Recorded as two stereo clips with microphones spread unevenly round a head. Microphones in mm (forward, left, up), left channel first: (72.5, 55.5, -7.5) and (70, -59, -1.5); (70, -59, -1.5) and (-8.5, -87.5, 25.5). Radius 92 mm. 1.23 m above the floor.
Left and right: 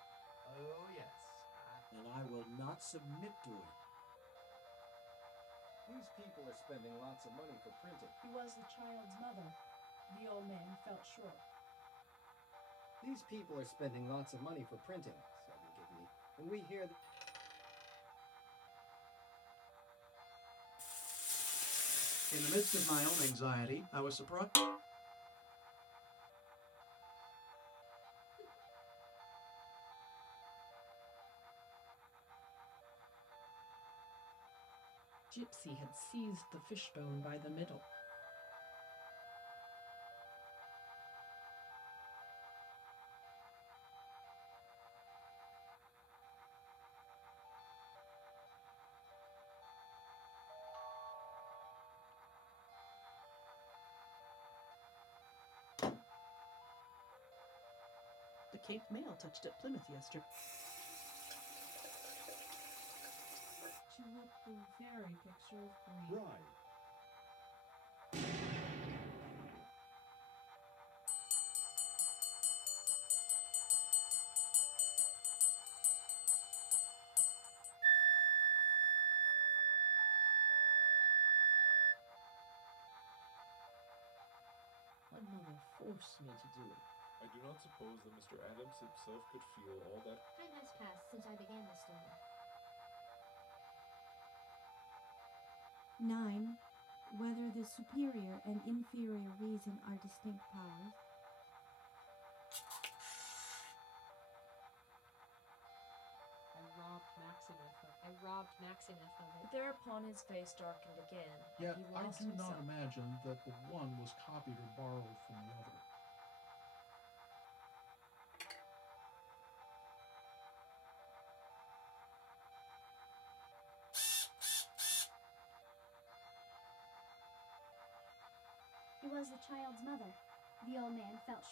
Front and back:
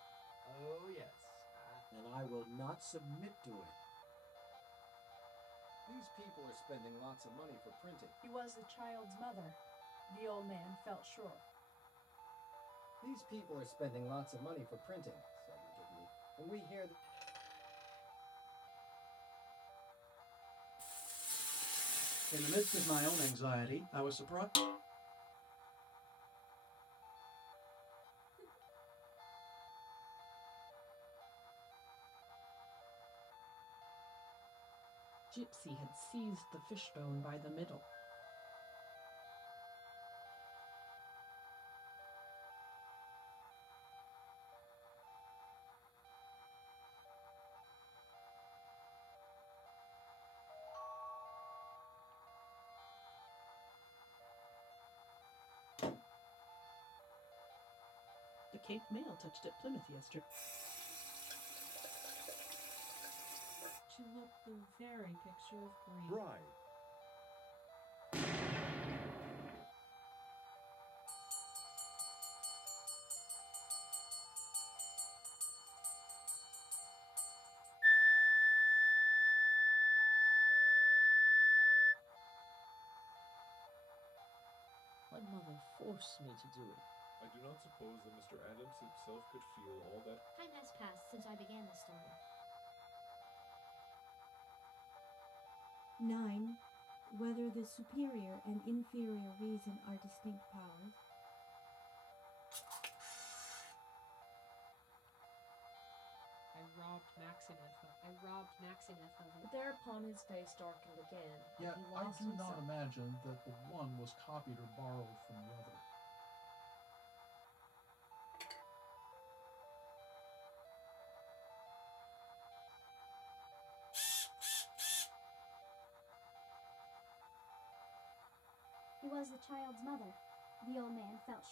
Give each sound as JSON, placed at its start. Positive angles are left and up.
{"t": 0.4, "sound": "a woman speaking", "azimuth_deg": 110, "distance_m": 1.9}
{"t": 1.9, "sound": "a man speaking", "azimuth_deg": 105, "distance_m": 1.4}
{"t": 5.9, "sound": "a man speaking", "azimuth_deg": 180, "distance_m": 0.9}
{"t": 8.2, "sound": "a woman speaking", "azimuth_deg": -70, "distance_m": 1.0}
{"t": 13.0, "sound": "a man speaking", "azimuth_deg": 95, "distance_m": 1.7}
{"t": 17.0, "sound": "a dropped coin", "azimuth_deg": 90, "distance_m": 1.0}
{"t": 20.8, "sound": "frying", "azimuth_deg": 105, "distance_m": 1.3}
{"t": 22.3, "sound": "a man speaking", "azimuth_deg": 40, "distance_m": 1.7}
{"t": 24.6, "sound": "a snare drum", "azimuth_deg": 20, "distance_m": 0.5}
{"t": 28.4, "sound": "a giggle", "azimuth_deg": 105, "distance_m": 2.0}
{"t": 35.3, "sound": "a woman speaking", "azimuth_deg": 115, "distance_m": 0.7}
{"t": 37.9, "sound": "a flute", "azimuth_deg": 110, "distance_m": 2.0}
{"t": 50.5, "sound": "a chime", "azimuth_deg": -25, "distance_m": 1.2}
{"t": 55.8, "sound": "a door slam", "azimuth_deg": 40, "distance_m": 0.6}
{"t": 58.5, "sound": "a woman speaking", "azimuth_deg": 30, "distance_m": 0.8}
{"t": 60.3, "sound": "a running tap", "azimuth_deg": -160, "distance_m": 1.2}
{"t": 63.9, "sound": "a woman speaking", "azimuth_deg": -165, "distance_m": 1.7}
{"t": 66.1, "sound": "a man speaking", "azimuth_deg": -100, "distance_m": 0.9}
{"t": 68.1, "sound": "an explosion", "azimuth_deg": -80, "distance_m": 0.8}
{"t": 71.1, "sound": "a bell", "azimuth_deg": 100, "distance_m": 0.5}
{"t": 77.8, "sound": "a flute", "azimuth_deg": -60, "distance_m": 1.0}
{"t": 85.1, "sound": "a man speaking", "azimuth_deg": -130, "distance_m": 0.7}
{"t": 87.2, "sound": "a man speaking", "azimuth_deg": 45, "distance_m": 1.2}
{"t": 90.3, "sound": "a woman speaking", "azimuth_deg": -150, "distance_m": 1.1}
{"t": 96.0, "sound": "a woman speaking", "azimuth_deg": 40, "distance_m": 1.7}
{"t": 102.5, "sound": "a camera shutter", "azimuth_deg": 115, "distance_m": 1.1}
{"t": 106.5, "sound": "a woman speaking", "azimuth_deg": -165, "distance_m": 0.6}
{"t": 108.0, "sound": "a woman speaking", "azimuth_deg": 50, "distance_m": 1.4}
{"t": 109.4, "sound": "a woman speaking", "azimuth_deg": 85, "distance_m": 0.9}
{"t": 111.6, "sound": "a man speaking", "azimuth_deg": 85, "distance_m": 1.7}
{"t": 118.3, "sound": "cutlery clinking", "azimuth_deg": 105, "distance_m": 1.7}
{"t": 123.9, "sound": "a drill", "azimuth_deg": 35, "distance_m": 1.3}
{"t": 129.0, "sound": "a woman speaking", "azimuth_deg": 125, "distance_m": 1.0}